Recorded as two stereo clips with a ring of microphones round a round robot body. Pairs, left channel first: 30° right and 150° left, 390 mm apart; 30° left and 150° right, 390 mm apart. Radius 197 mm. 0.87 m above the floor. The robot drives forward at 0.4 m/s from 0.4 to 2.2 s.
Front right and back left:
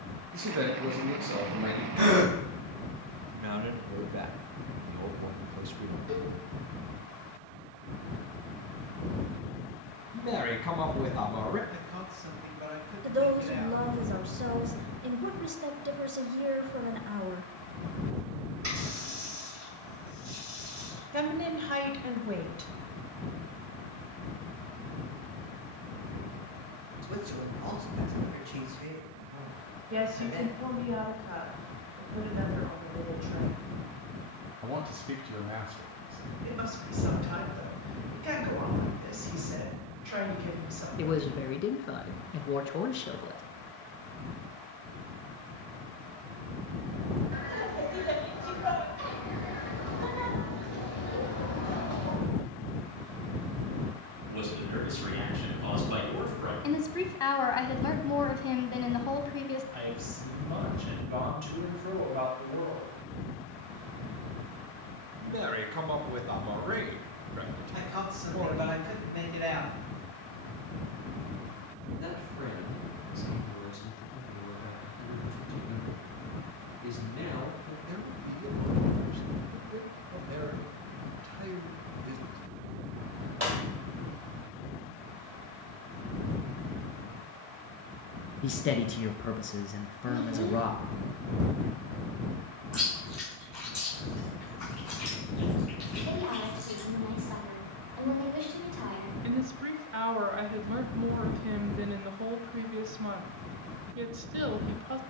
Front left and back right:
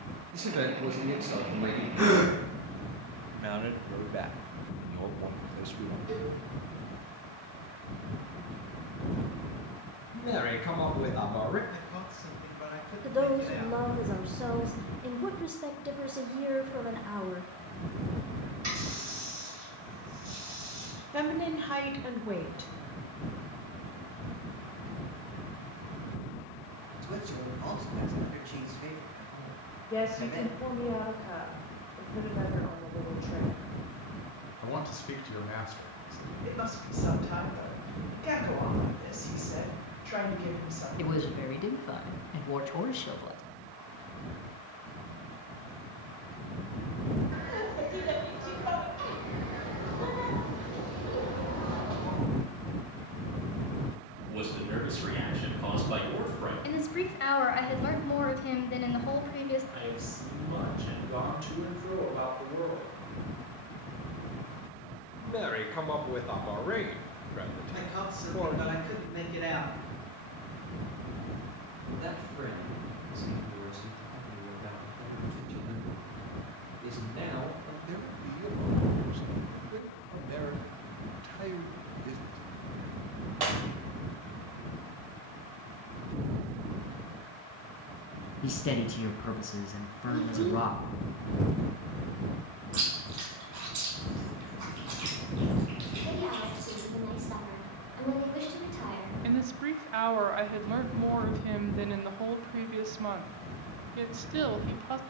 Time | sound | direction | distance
0.3 | a man speaking | 170° right | 0.7 m
2.0 | a gasp | 125° left | 1.2 m
3.3 | a man speaking | 165° right | 0.7 m
6.1 | a cowbell | 165° right | 2.5 m
10.1 | a man speaking | 65° left | 0.8 m
11.7 | a man speaking | 85° left | 0.9 m
13.0 | a woman speaking | 125° left | 0.6 m
18.6 | a running tap | 155° left | 3 m
21.1 | a woman speaking | 130° left | 0.8 m
27.0 | a man speaking | straight behind | 1.5 m
29.9 | a woman speaking | 110° left | 1.3 m
34.6 | a man speaking | 75° left | 0.7 m
36.4 | a woman speaking | 145° left | 3 m
41.0 | a man speaking | 20° left | 0.6 m
47.3 | laughter | 170° left | 2.0 m
54.3 | a man speaking | 170° right | 2.5 m
56.6 | a woman speaking | 40° left | 0.5 m
59.7 | a man speaking | 150° left | 2.5 m
65.2 | a man speaking | 115° left | 0.8 m
67.7 | a man speaking | 145° left | 2.5 m
72.0 | a man speaking | 150° right | 3.5 m
77.9 | a man speaking | 165° right | 0.8 m
83.4 | breaking glass | 160° right | 1.7 m
88.4 | a man speaking | 5° left | 0.7 m
90.1 | a child speaking | 125° right | 0.6 m
92.7 | chewing | 115° right | 3.5 m
96.0 | a woman speaking | 165° right | 3.5 m
99.2 | a woman speaking | 155° right | 0.6 m